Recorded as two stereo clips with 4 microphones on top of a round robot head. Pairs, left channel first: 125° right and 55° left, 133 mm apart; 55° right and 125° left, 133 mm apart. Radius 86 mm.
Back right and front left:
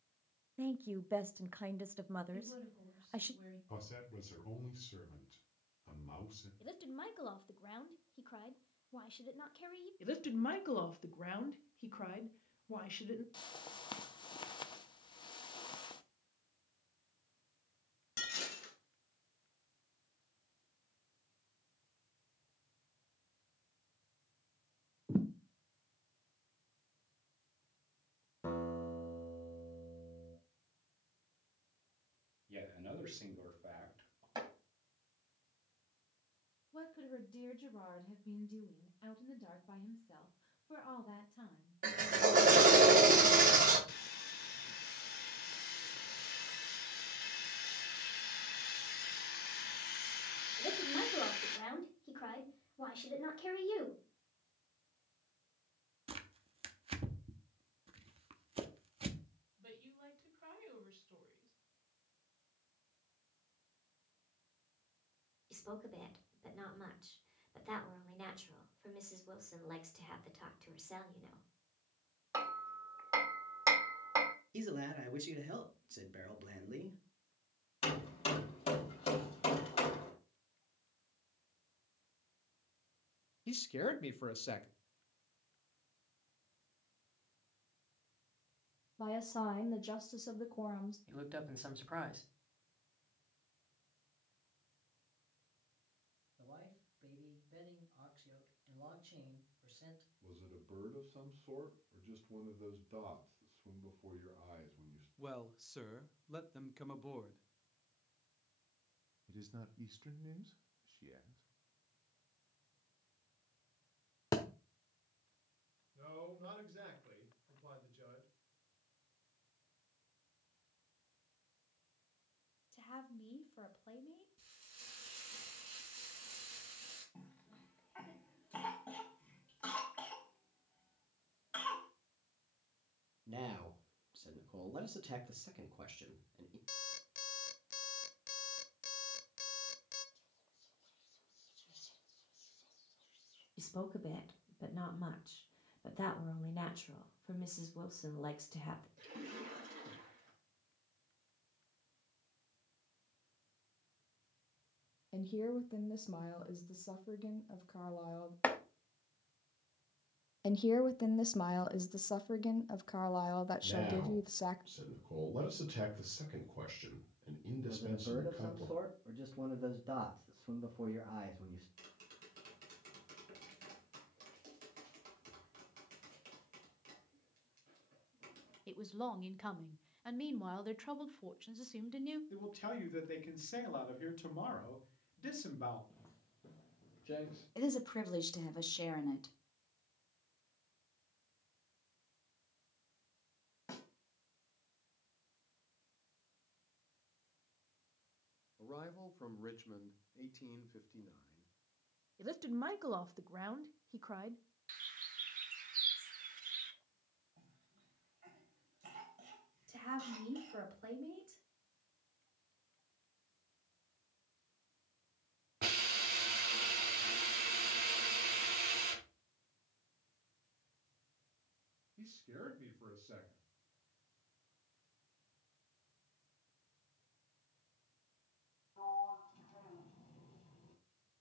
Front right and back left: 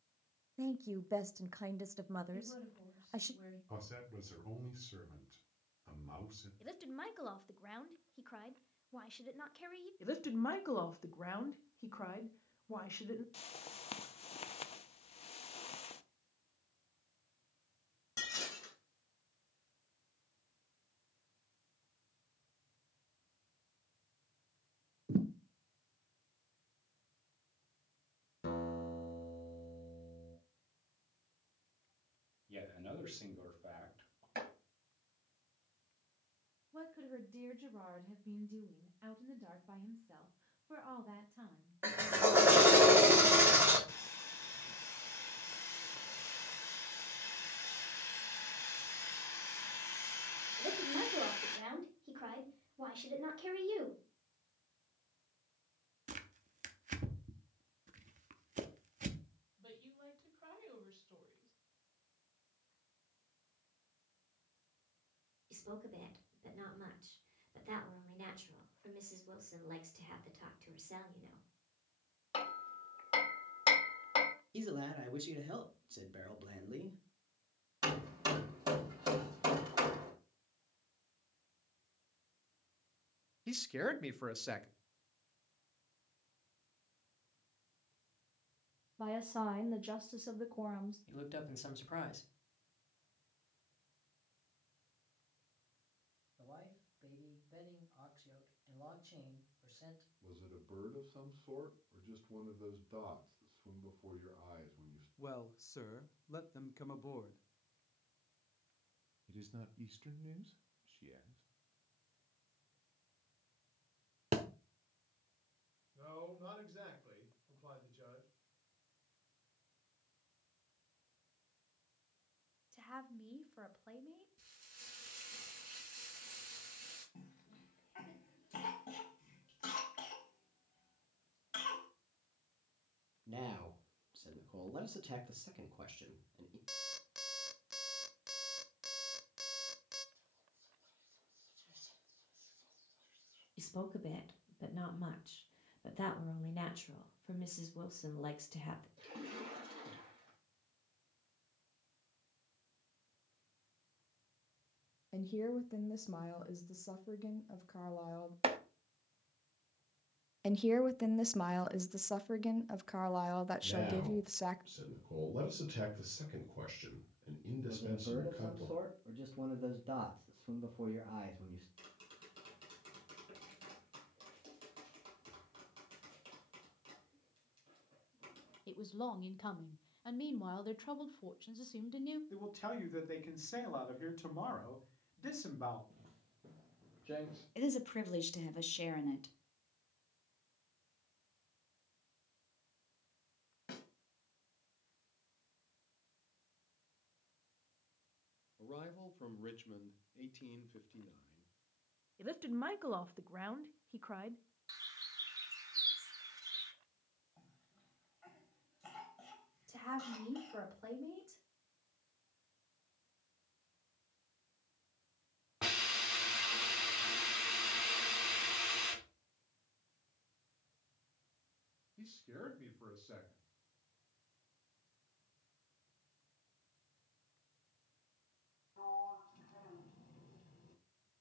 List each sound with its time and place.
0.6 s a woman speaking: 105° left, 0.6 m
2.3 s a woman speaking: 50° left, 5 m
3.7 s a man speaking: 165° right, 2.5 m
6.6 s a woman speaking: 140° right, 0.9 m
10.0 s a woman speaking: 120° right, 1.1 m
13.3 s a whoosh: 80° right, 0.6 m
18.2 s dishes clattering: 120° right, 2.5 m
25.1 s a thud: 130° left, 0.6 m
28.4 s a guitar: 55° right, 1.4 m
32.5 s a man speaking: 80° left, 5 m
34.4 s chopping: 115° left, 2.5 m
36.7 s a woman speaking: 165° right, 1.3 m
41.8 s a drill: 55° left, 1.9 m
43.9 s sawing: 125° right, 1.1 m
50.6 s a woman speaking: straight behind, 3 m
56.1 s tearing paper: 100° left, 0.8 m
59.6 s a woman speaking: 65° left, 3.5 m
65.5 s a woman speaking: 140° left, 3 m
72.3 s hammering: 10° right, 1.4 m
74.5 s a man speaking: 75° left, 1.6 m
77.8 s hammering: 175° right, 3.5 m
83.5 s a man speaking: 145° right, 0.8 m
89.0 s a woman speaking: 160° right, 1.1 m
91.1 s a man speaking: 25° right, 1.5 m
96.4 s a man speaking: 55° left, 5 m
100.2 s a man speaking: 80° left, 1.7 m
105.2 s a man speaking: 30° right, 0.8 m
109.3 s a man speaking: 105° left, 0.7 m
114.3 s a thud: 170° left, 0.8 m
116.0 s a man speaking: 65° left, 4 m
122.7 s a woman speaking: 155° right, 1.2 m
124.4 s frying: 100° left, 3 m
127.2 s a cough: 50° right, 0.9 m
133.3 s a man speaking: 90° left, 1.2 m
136.7 s an alarm clock: 145° right, 0.7 m
140.2 s whispering: 160° right, 2 m
143.6 s a woman speaking: 80° right, 1.0 m
149.0 s a splash: 75° left, 4 m
155.1 s a woman speaking: 100° right, 0.8 m
158.4 s chopping: 160° left, 0.8 m
160.4 s a woman speaking: 150° right, 0.6 m
163.6 s a man speaking: 95° left, 2.5 m
167.7 s a man speaking: 100° left, 1.5 m
171.8 s tapping: 75° left, 3.5 m
178.7 s a woman speaking: 30° right, 0.8 m
182.3 s a man speaking: 120° right, 2 m
185.9 s footsteps: 150° left, 1.2 m; by 187.4 s 150° right, 2.5 m
187.6 s a woman speaking: 70° right, 1.2 m
193.7 s a snare drum: 60° right, 1.4 m
198.6 s a man speaking: 65° right, 1.0 m
202.2 s a woman speaking: 65° left, 0.5 m
204.7 s a bird: 65° left, 0.9 m
207.4 s a cough: 35° left, 4 m
209.7 s a woman speaking: 60° left, 3 m
215.6 s a hiss: 40° left, 3.5 m
222.0 s a man speaking: 40° left, 1.9 m
228.8 s a sliding door: 80° right, 1.7 m